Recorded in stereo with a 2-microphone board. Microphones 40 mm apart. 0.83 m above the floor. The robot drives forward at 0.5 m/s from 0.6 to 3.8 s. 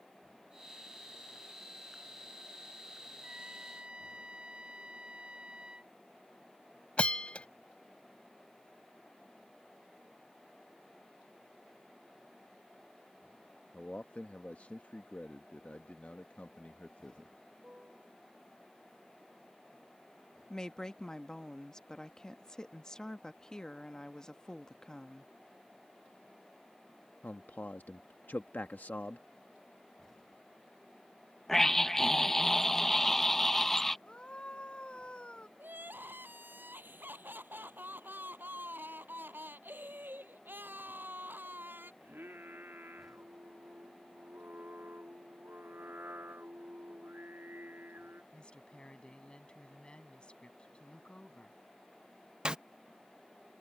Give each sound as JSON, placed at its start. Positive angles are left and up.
{"t": 3.2, "sound": "a trumpet", "side_deg": -25}
{"t": 7.0, "sound": "a bell", "side_deg": 30}
{"t": 13.7, "sound": "a man speaking", "side_deg": 40}
{"t": 17.6, "sound": "a piano", "side_deg": -25}
{"t": 20.5, "sound": "a woman speaking", "side_deg": 15}
{"t": 27.2, "sound": "a man speaking", "side_deg": 50}
{"t": 31.5, "sound": "a scream", "side_deg": 10}
{"t": 34.1, "sound": "a scream", "side_deg": 25}
{"t": 35.6, "sound": "crying", "side_deg": -55}
{"t": 42.0, "sound": "singing", "side_deg": -65}
{"t": 48.3, "sound": "a woman speaking", "side_deg": 25}
{"t": 52.5, "sound": "a zipper", "side_deg": -20}